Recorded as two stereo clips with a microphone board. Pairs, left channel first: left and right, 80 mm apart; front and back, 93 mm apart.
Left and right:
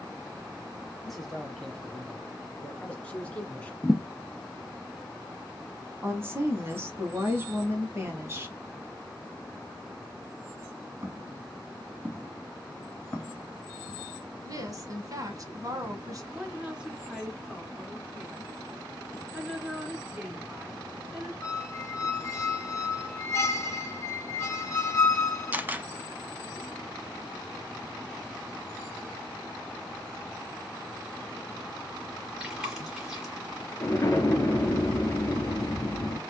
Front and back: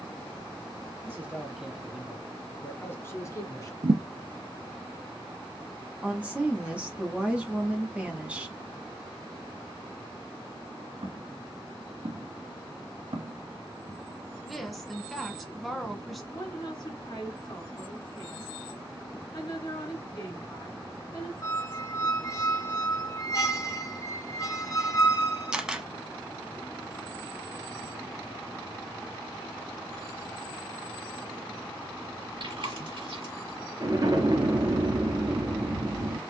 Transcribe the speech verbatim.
Missus Darling came to the window, where she was keeping her shop. On seeing this, the wise woman vanished. This, in fact, borrowed for splitting us with private telephone here, another on his game pad, and a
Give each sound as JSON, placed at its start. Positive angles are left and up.
{"t": 1.0, "sound": "a man speaking", "azimuth_deg": 180, "distance_m": 1.4}
{"t": 3.8, "sound": "a thud", "azimuth_deg": 175, "distance_m": 0.9}
{"t": 6.0, "sound": "a woman speaking", "azimuth_deg": -115, "distance_m": 1.7}
{"t": 11.0, "sound": "footsteps", "azimuth_deg": -160, "distance_m": 3.0}
{"t": 14.4, "sound": "a woman speaking", "azimuth_deg": -90, "distance_m": 1.4}
{"t": 16.3, "sound": "a woman speaking", "azimuth_deg": -15, "distance_m": 1.7}
{"t": 21.4, "sound": "a squeak", "azimuth_deg": 45, "distance_m": 0.9}
{"t": 25.5, "sound": "a camera shutter", "azimuth_deg": -110, "distance_m": 0.7}
{"t": 32.4, "sound": "chewing", "azimuth_deg": -175, "distance_m": 3.0}
{"t": 33.8, "sound": "an explosion", "azimuth_deg": 140, "distance_m": 0.8}